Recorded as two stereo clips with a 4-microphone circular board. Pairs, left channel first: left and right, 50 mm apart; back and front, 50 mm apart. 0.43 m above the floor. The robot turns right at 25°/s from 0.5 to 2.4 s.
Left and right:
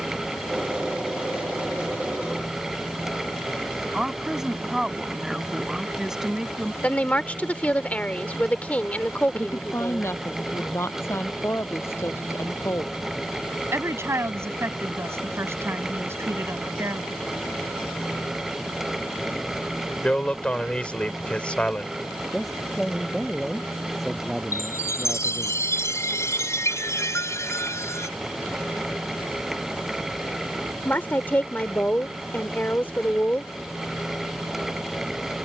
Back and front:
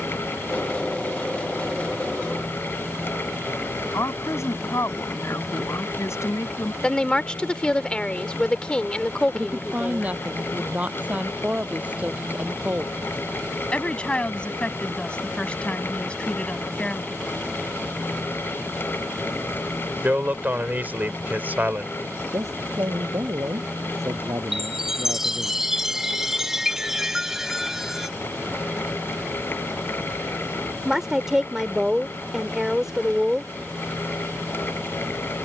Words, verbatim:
Our present problem, therefore, is to make them... Then they marched to the field of Ares, where the king and the Colchian people... Could find nothing that would not sound horribly stiff and cold. Every child is affected thus the first time he is treated unfairly. Bill looked on uneasily, the kids silent. Just playing very, eh? Said Vladimir, rather. Must I take my bow and arrows for the wolf?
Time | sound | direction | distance
3.9 | a woman speaking | 170° right | ?
6.8 | a woman speaking | 125° left | ?
9.3 | a woman speaking | 60° left | ?
13.7 | a woman speaking | 115° right | ?
20.0 | a man speaking | 35° left | ?
22.3 | a man speaking | straight ahead | ?
24.5 | a chime | 80° left | ?
30.9 | a woman speaking | 75° left | ?